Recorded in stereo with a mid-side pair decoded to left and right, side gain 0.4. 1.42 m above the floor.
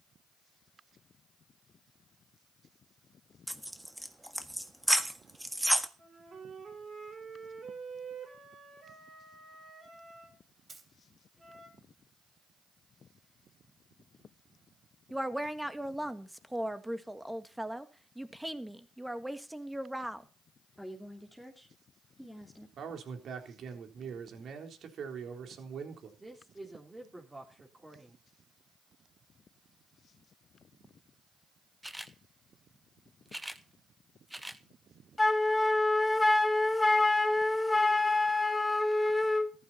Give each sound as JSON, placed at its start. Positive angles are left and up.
{"t": 3.5, "sound": "tearing paper", "azimuth_deg": -5, "distance_m": 1.6}
{"t": 6.0, "sound": "a flute", "azimuth_deg": -40, "distance_m": 5.5}
{"t": 10.7, "sound": "a dropped coin", "azimuth_deg": -35, "distance_m": 3.0}
{"t": 15.1, "sound": "a woman speaking", "azimuth_deg": -5, "distance_m": 1.7}
{"t": 20.8, "sound": "a woman speaking", "azimuth_deg": 5, "distance_m": 3.0}
{"t": 22.8, "sound": "a man speaking", "azimuth_deg": -65, "distance_m": 3.5}
{"t": 26.2, "sound": "a man speaking", "azimuth_deg": -15, "distance_m": 4.0}
{"t": 31.8, "sound": "a camera shutter", "azimuth_deg": -5, "distance_m": 1.2}
{"t": 35.2, "sound": "a flute", "azimuth_deg": 20, "distance_m": 1.1}